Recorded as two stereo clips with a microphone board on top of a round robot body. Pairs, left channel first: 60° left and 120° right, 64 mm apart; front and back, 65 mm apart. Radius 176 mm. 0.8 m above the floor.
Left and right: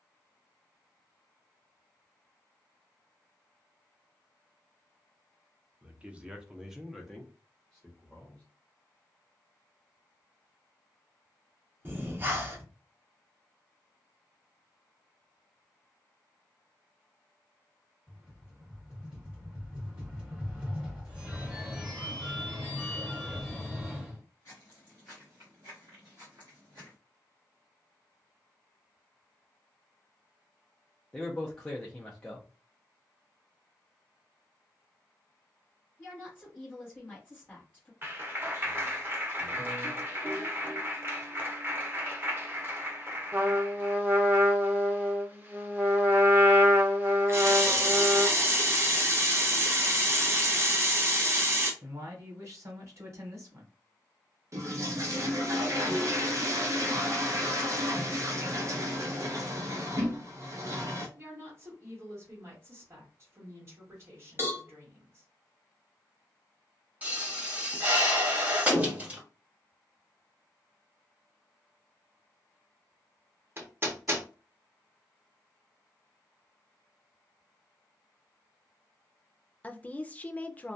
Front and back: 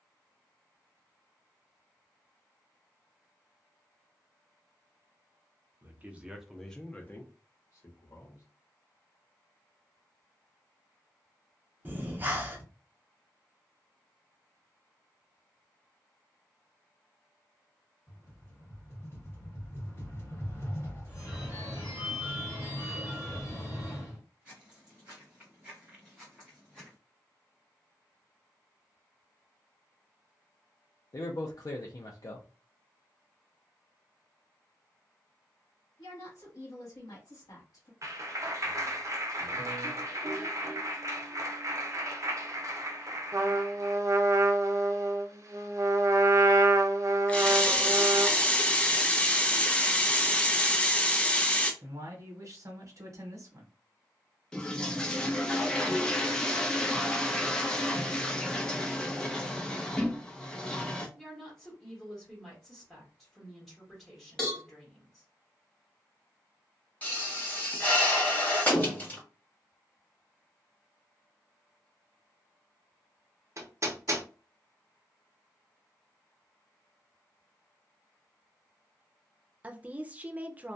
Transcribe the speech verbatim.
That gives the explanation, I think. Sequels. They were both clear that he must go. We are not so evil as we might suspect. Why do you wish so much to attend this one? We are not so evil as we might suspect from the interpretation of dreams. Of these she made draw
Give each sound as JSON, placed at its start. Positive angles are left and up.
{"t": 5.8, "sound": "a man speaking", "azimuth_deg": -170, "distance_m": 0.8}
{"t": 11.8, "sound": "breathing", "azimuth_deg": -145, "distance_m": 0.9}
{"t": 18.1, "sound": "a rattle", "azimuth_deg": -45, "distance_m": 1.4}
{"t": 21.1, "sound": "a phone ringing", "azimuth_deg": -35, "distance_m": 1.2}
{"t": 24.4, "sound": "footsteps", "azimuth_deg": 100, "distance_m": 0.8}
{"t": 31.1, "sound": "a man speaking", "azimuth_deg": -20, "distance_m": 0.5}
{"t": 36.0, "sound": "a woman speaking", "azimuth_deg": -10, "distance_m": 1.2}
{"t": 38.0, "sound": "a clap", "azimuth_deg": -170, "distance_m": 0.8}
{"t": 43.3, "sound": "a trumpet", "azimuth_deg": -175, "distance_m": 0.8}
{"t": 47.3, "sound": "a running tap", "azimuth_deg": -75, "distance_m": 0.5}
{"t": 51.8, "sound": "a man speaking", "azimuth_deg": -155, "distance_m": 1.1}
{"t": 54.5, "sound": "a toilet flushing", "azimuth_deg": -80, "distance_m": 0.5}
{"t": 61.2, "sound": "a woman speaking", "azimuth_deg": -90, "distance_m": 1.4}
{"t": 64.4, "sound": "a cowbell", "azimuth_deg": -80, "distance_m": 1.5}
{"t": 67.0, "sound": "a pop", "azimuth_deg": -60, "distance_m": 1.5}
{"t": 73.6, "sound": "hammering", "azimuth_deg": -165, "distance_m": 0.9}
{"t": 79.6, "sound": "a woman speaking", "azimuth_deg": 120, "distance_m": 0.5}